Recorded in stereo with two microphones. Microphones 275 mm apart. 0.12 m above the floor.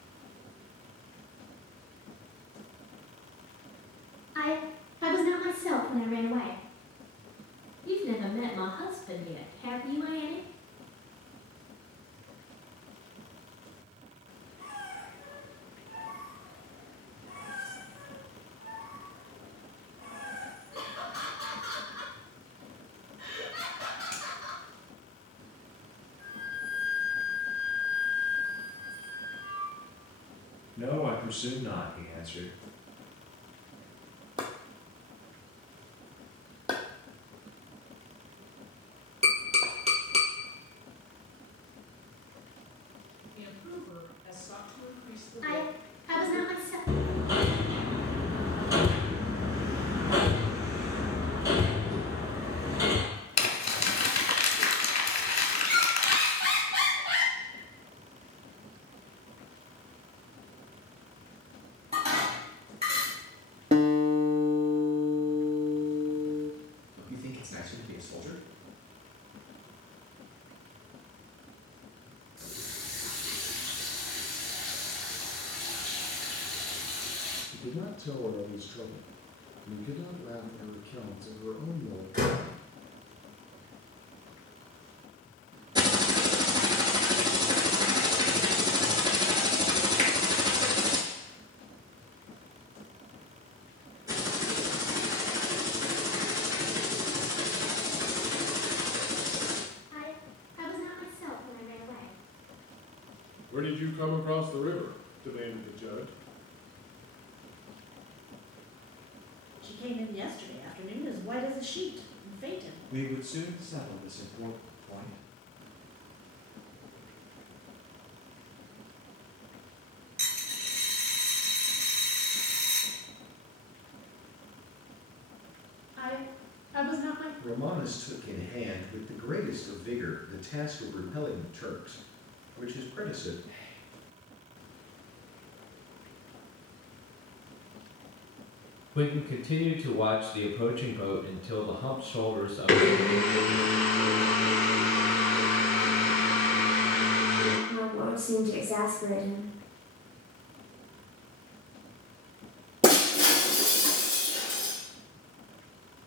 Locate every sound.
4.3 s a woman speaking: 15° left (ahead or behind), 1.2 m; by 6.6 s 50° right (ahead or behind), 2.5 m
7.8 s a woman speaking: 10° left (ahead or behind), 1.7 m
14.6 s a squeak: 35° right (ahead or behind), 1.6 m
20.7 s laughter: 10° right (ahead or behind), 1.3 m
24.1 s a finger snap: 5° left (ahead or behind), 1.5 m
26.2 s a flute: 20° right (ahead or behind), 1.1 m
30.8 s a man speaking: centre (ahead or behind), 2 m
34.4 s chopping: 15° right (ahead or behind), 0.7 m
39.2 s tapping: 25° right (ahead or behind), 1.3 m
43.3 s a woman speaking: 15° left (ahead or behind), 1.2 m
45.4 s a woman speaking: 15° left (ahead or behind), 1.2 m
46.9 s hammering: 15° right (ahead or behind), 0.8 m
53.4 s crumpling: 70° left (ahead or behind), 0.6 m
55.6 s a squeak: 40° right (ahead or behind), 1.4 m
61.9 s dishes clattering: 25° right (ahead or behind), 1.4 m
63.7 s a guitar: 25° right (ahead or behind), 0.5 m
67.0 s a man speaking: 30° right (ahead or behind), 1.7 m
72.4 s a running tap: centre (ahead or behind), 1.4 m
77.5 s a man speaking: 10° left (ahead or behind), 1.4 m
82.1 s a door slam: 35° right (ahead or behind), 0.8 m
85.8 s typing on a keyboard: 15° right (ahead or behind), 0.7 m
90.0 s a finger snap: 20° right (ahead or behind), 1.2 m
94.1 s typing on a keyboard: 10° right (ahead or behind), 1.1 m
99.9 s a woman speaking: 15° left (ahead or behind), 1.3 m
103.5 s a man speaking: 30° right (ahead or behind), 1.3 m
109.6 s a woman speaking: 35° right (ahead or behind), 1.8 m
112.9 s a man speaking: 25° right (ahead or behind), 1.2 m
120.2 s a dropped coin: 30° right (ahead or behind), 0.7 m
126.0 s a woman speaking: 50° right (ahead or behind), 1.8 m
127.4 s a man speaking: 5° left (ahead or behind), 1.3 m
133.4 s whispering: 20° right (ahead or behind), 1.9 m
138.9 s a man speaking: 20° left (ahead or behind), 1.1 m
142.7 s a blender: 50° left (ahead or behind), 0.8 m
147.7 s a woman speaking: 20° right (ahead or behind), 1.4 m
152.8 s breaking glass: 20° right (ahead or behind), 1.3 m